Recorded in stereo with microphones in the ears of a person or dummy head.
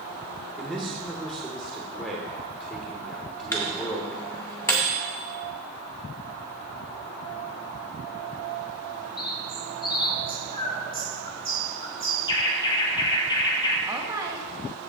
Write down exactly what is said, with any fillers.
In this universalistic way, taking the ideal world, all right.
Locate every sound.
0.6 s a man speaking: centre (ahead or behind), 1.3 m
3.5 s a microwave: 10° left (ahead or behind), 0.8 m
9.2 s a bird: 25° left (ahead or behind), 1.1 m
13.9 s a woman speaking: 20° right (ahead or behind), 1.0 m